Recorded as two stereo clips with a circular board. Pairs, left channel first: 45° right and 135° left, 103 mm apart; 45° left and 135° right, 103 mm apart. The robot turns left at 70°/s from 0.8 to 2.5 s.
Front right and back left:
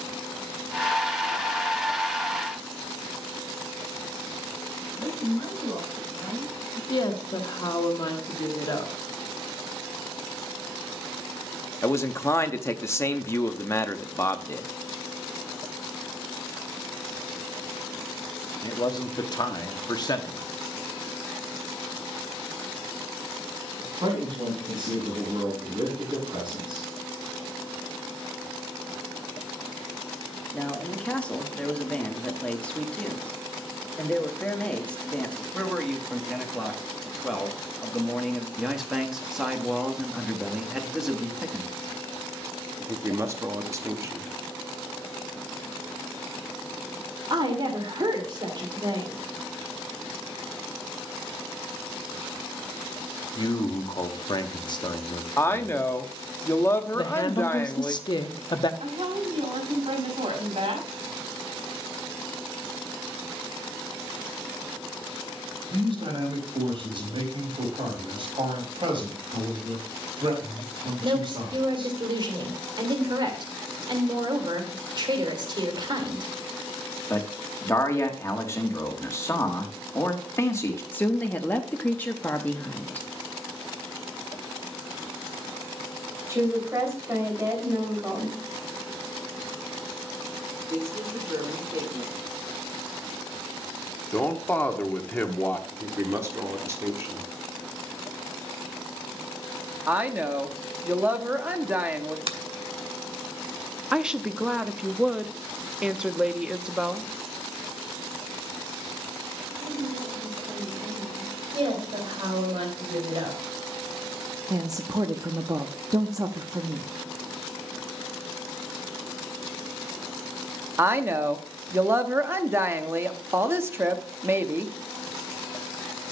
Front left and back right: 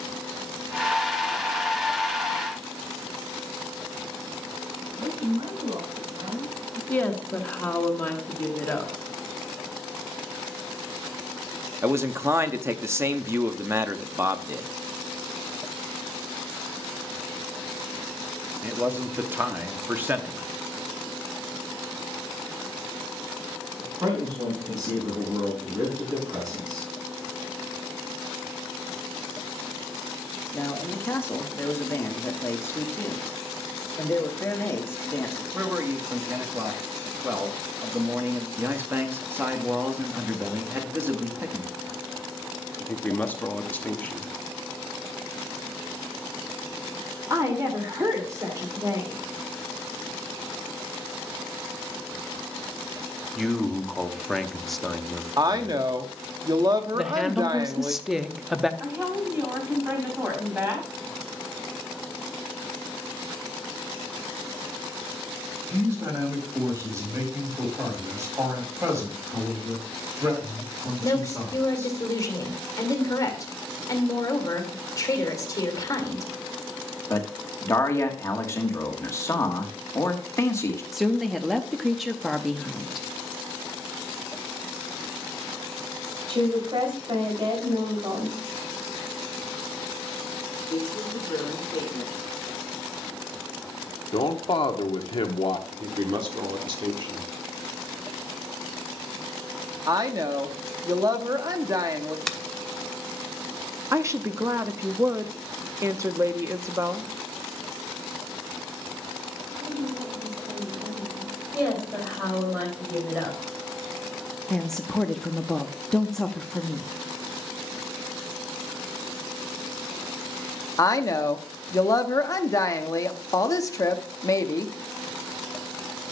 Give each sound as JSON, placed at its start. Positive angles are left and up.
{"t": 4.9, "sound": "a woman speaking", "azimuth_deg": -105, "distance_m": 7.0}
{"t": 6.9, "sound": "a woman speaking", "azimuth_deg": -20, "distance_m": 1.4}
{"t": 11.8, "sound": "a man speaking", "azimuth_deg": -90, "distance_m": 0.7}
{"t": 18.6, "sound": "a man speaking", "azimuth_deg": -70, "distance_m": 1.0}
{"t": 23.8, "sound": "a man speaking", "azimuth_deg": 175, "distance_m": 4.5}
{"t": 30.5, "sound": "a man speaking", "azimuth_deg": 15, "distance_m": 1.2}
{"t": 35.5, "sound": "a man speaking", "azimuth_deg": -135, "distance_m": 1.2}
{"t": 38.6, "sound": "a man speaking", "azimuth_deg": -150, "distance_m": 1.2}
{"t": 42.8, "sound": "a man speaking", "azimuth_deg": 105, "distance_m": 0.8}
{"t": 47.3, "sound": "a woman speaking", "azimuth_deg": 170, "distance_m": 2.5}
{"t": 53.4, "sound": "a man speaking", "azimuth_deg": -45, "distance_m": 0.8}
{"t": 55.4, "sound": "a woman speaking", "azimuth_deg": -105, "distance_m": 0.9}
{"t": 56.9, "sound": "a woman speaking", "azimuth_deg": -50, "distance_m": 0.7}
{"t": 58.8, "sound": "a woman speaking", "azimuth_deg": 155, "distance_m": 4.5}
{"t": 65.7, "sound": "a man speaking", "azimuth_deg": 165, "distance_m": 4.5}
{"t": 71.0, "sound": "a woman speaking", "azimuth_deg": 100, "distance_m": 2.5}
{"t": 77.1, "sound": "a man speaking", "azimuth_deg": 0, "distance_m": 1.5}
{"t": 80.9, "sound": "a woman speaking", "azimuth_deg": -50, "distance_m": 0.7}
{"t": 86.3, "sound": "a woman speaking", "azimuth_deg": -165, "distance_m": 3.5}
{"t": 90.7, "sound": "a woman speaking", "azimuth_deg": 80, "distance_m": 1.9}
{"t": 94.1, "sound": "a man speaking", "azimuth_deg": 25, "distance_m": 1.1}
{"t": 95.7, "sound": "a man speaking", "azimuth_deg": -165, "distance_m": 1.3}
{"t": 99.9, "sound": "a woman speaking", "azimuth_deg": -160, "distance_m": 1.0}
{"t": 102.3, "sound": "a finger snap", "azimuth_deg": 130, "distance_m": 1.1}
{"t": 103.9, "sound": "a woman speaking", "azimuth_deg": -150, "distance_m": 0.5}
{"t": 109.6, "sound": "a woman speaking", "azimuth_deg": 175, "distance_m": 4.0}
{"t": 111.5, "sound": "a woman speaking", "azimuth_deg": 150, "distance_m": 3.0}
{"t": 114.5, "sound": "a woman speaking", "azimuth_deg": 125, "distance_m": 0.5}
{"t": 120.8, "sound": "a woman speaking", "azimuth_deg": 80, "distance_m": 0.8}